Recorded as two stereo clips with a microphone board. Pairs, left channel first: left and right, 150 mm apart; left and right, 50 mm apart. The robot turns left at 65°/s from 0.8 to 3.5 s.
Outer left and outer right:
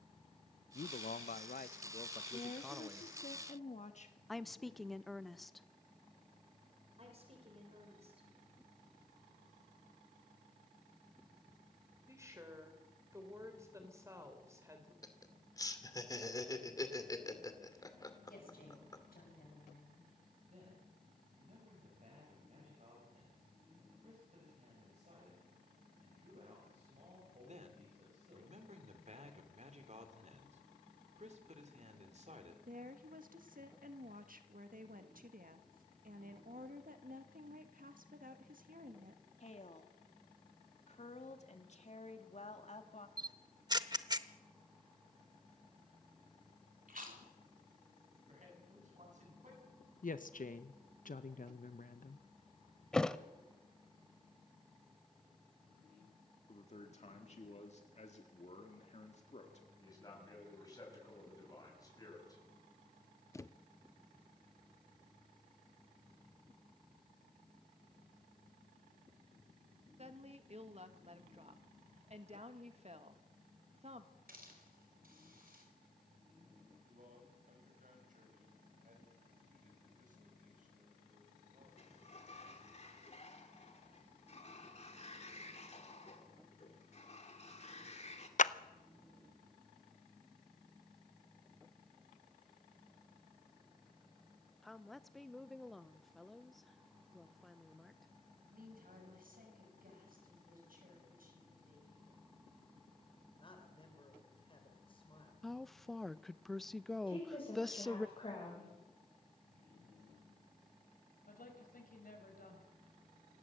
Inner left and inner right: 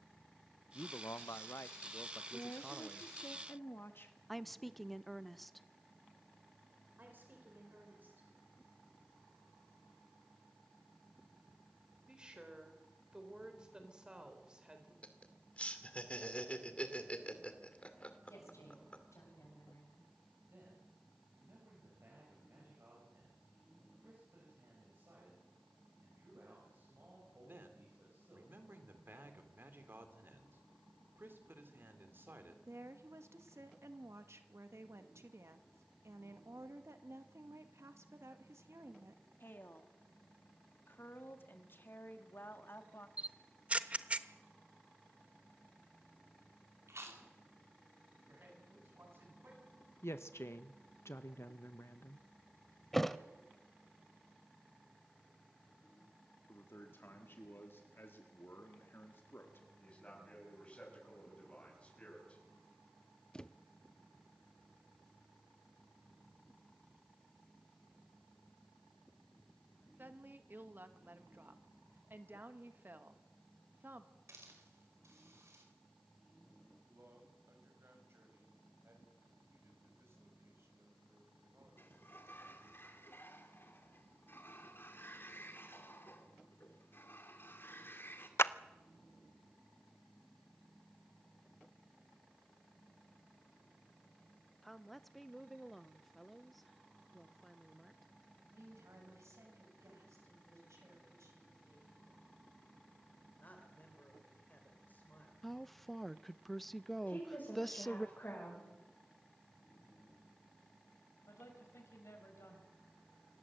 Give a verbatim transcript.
You belong by right to Wilford Lizzie Connolly. Sit and watch. I am speaking in earnest. I am speaking in earnest. Be sure the words themselves had... Yes, Jane. Remembering the bag of magic odds and ends, Chris put his hand inside it. There he was to sit and watch where they went to dance, and in order that nothing might pass without his hearing it, pale, curled and carried well up on... Your head, please, Watson, quick. Yes, Jane, jotting down a memorandum. For the third time, she was, as it were, in Heron's throat. He is not merely a receptacle of a divine spirit. Suddenly, ill luck let him drop, and down he fell. Thump. Um, let's be moving along, fellows, Will finally remarked. Meantime, I sank at last into the chair which he gave me. Not a member of the cabinet smiled. How far could Percy go? He was the staff crowd. I'd like to think he never done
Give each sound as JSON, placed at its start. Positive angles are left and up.
{"t": 0.7, "sound": "a man speaking", "azimuth_deg": 125, "distance_m": 0.5}
{"t": 2.3, "sound": "a woman speaking", "azimuth_deg": 130, "distance_m": 1.1}
{"t": 4.3, "sound": "a woman speaking", "side_deg": 0, "distance_m": 0.8}
{"t": 7.0, "sound": "a woman speaking", "side_deg": -45, "distance_m": 4.5}
{"t": 12.1, "sound": "a woman speaking", "side_deg": -20, "distance_m": 4.0}
{"t": 15.0, "sound": "laughter", "side_deg": 25, "distance_m": 2.5}
{"t": 18.3, "sound": "a woman speaking", "side_deg": 85, "distance_m": 7.5}
{"t": 20.5, "sound": "a man speaking", "side_deg": -55, "distance_m": 7.0}
{"t": 27.5, "sound": "a man speaking", "side_deg": -50, "distance_m": 3.0}
{"t": 32.7, "sound": "a woman speaking", "side_deg": -70, "distance_m": 1.5}
{"t": 39.4, "sound": "a woman speaking", "side_deg": 50, "distance_m": 2.0}
{"t": 43.2, "sound": "a camera shutter", "side_deg": -30, "distance_m": 0.8}
{"t": 46.9, "sound": "chewing", "side_deg": -65, "distance_m": 3.5}
{"t": 48.3, "sound": "a man speaking", "side_deg": -55, "distance_m": 8.0}
{"t": 50.0, "sound": "a woman speaking", "side_deg": 65, "distance_m": 0.9}
{"t": 52.9, "sound": "a thud", "side_deg": 5, "distance_m": 0.9}
{"t": 56.5, "sound": "a man speaking", "side_deg": 50, "distance_m": 1.8}
{"t": 59.8, "sound": "a man speaking", "side_deg": 25, "distance_m": 7.0}
{"t": 63.3, "sound": "a thud", "side_deg": 20, "distance_m": 0.7}
{"t": 70.0, "sound": "a woman speaking", "side_deg": -45, "distance_m": 1.6}
{"t": 74.3, "sound": "a hiss", "side_deg": -75, "distance_m": 5.0}
{"t": 76.8, "sound": "a man speaking", "side_deg": -60, "distance_m": 5.5}
{"t": 81.8, "sound": "a sliding door", "side_deg": 45, "distance_m": 2.5}
{"t": 88.4, "sound": "a clap", "side_deg": 55, "distance_m": 0.6}
{"t": 94.6, "sound": "a woman speaking", "side_deg": 0, "distance_m": 0.7}
{"t": 98.5, "sound": "a woman speaking", "side_deg": -75, "distance_m": 7.0}
{"t": 103.4, "sound": "a man speaking", "side_deg": 35, "distance_m": 4.5}
{"t": 105.4, "sound": "a woman speaking", "side_deg": 0, "distance_m": 0.5}
{"t": 107.1, "sound": "a woman speaking", "side_deg": 40, "distance_m": 5.5}
{"t": 111.3, "sound": "a woman speaking", "side_deg": 75, "distance_m": 4.5}